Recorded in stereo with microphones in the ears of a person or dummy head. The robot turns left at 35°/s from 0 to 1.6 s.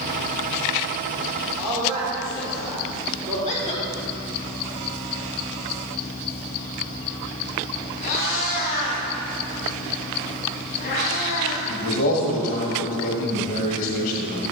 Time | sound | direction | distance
1.6 | a man speaking | 25° right (ahead or behind) | 1.3 m
3.5 | a woman speaking | 15° left (ahead or behind) | 0.8 m
8.0 | a cat meowing | 45° left (ahead or behind) | 1.6 m
11.7 | a man speaking | 45° left (ahead or behind) | 1.5 m